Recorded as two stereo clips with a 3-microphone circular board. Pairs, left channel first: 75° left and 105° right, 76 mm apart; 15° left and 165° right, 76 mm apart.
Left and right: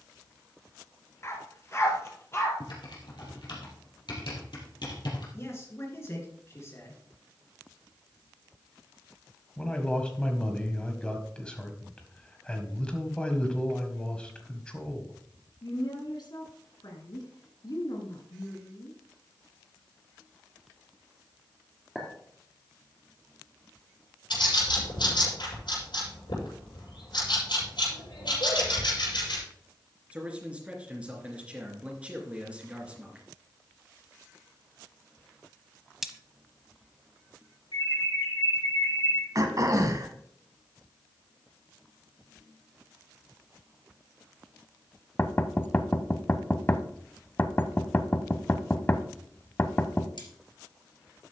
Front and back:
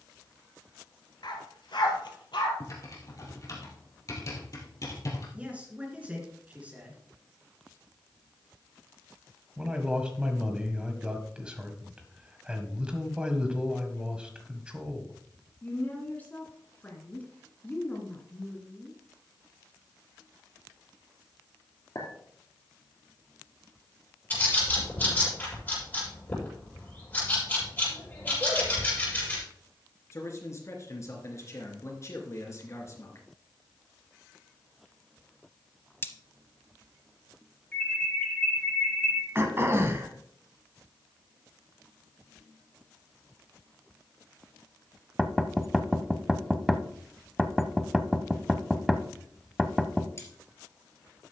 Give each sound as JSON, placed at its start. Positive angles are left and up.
{"t": 1.2, "sound": "a dog barking", "azimuth_deg": 25, "distance_m": 1.7}
{"t": 2.6, "sound": "typing on a keyboard", "azimuth_deg": 60, "distance_m": 3.5}
{"t": 5.3, "sound": "a man speaking", "azimuth_deg": 125, "distance_m": 3.0}
{"t": 9.6, "sound": "a man speaking", "azimuth_deg": 135, "distance_m": 1.6}
{"t": 15.6, "sound": "a woman speaking", "azimuth_deg": 80, "distance_m": 2.0}
{"t": 21.9, "sound": "a clink", "azimuth_deg": -20, "distance_m": 3.0}
{"t": 24.3, "sound": "a bird", "azimuth_deg": 80, "distance_m": 6.5}
{"t": 30.1, "sound": "a man speaking", "azimuth_deg": -30, "distance_m": 2.5}
{"t": 36.0, "sound": "cutlery clinking", "azimuth_deg": -25, "distance_m": 0.7}
{"t": 37.7, "sound": "an alarm", "azimuth_deg": 90, "distance_m": 6.5}
{"t": 39.4, "sound": "throat clearing", "azimuth_deg": -120, "distance_m": 1.3}
{"t": 45.2, "sound": "knocking", "azimuth_deg": 110, "distance_m": 0.7}
{"t": 50.2, "sound": "cutlery clinking", "azimuth_deg": 70, "distance_m": 2.5}